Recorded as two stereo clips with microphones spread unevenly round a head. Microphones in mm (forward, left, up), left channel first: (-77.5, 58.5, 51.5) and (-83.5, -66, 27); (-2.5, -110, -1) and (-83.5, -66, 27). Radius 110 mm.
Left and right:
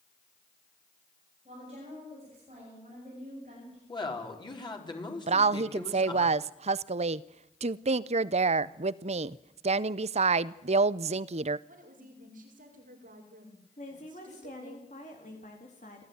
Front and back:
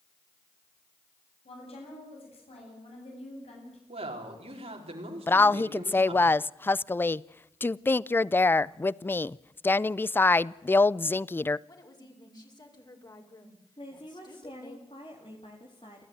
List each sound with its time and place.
1.4 s a woman speaking: 35° right, 8.5 m
3.9 s a woman speaking: 140° left, 4.5 m
5.3 s a woman speaking: 110° right, 0.5 m
11.7 s a woman speaking: 70° right, 6 m
13.8 s a woman speaking: 35° left, 4 m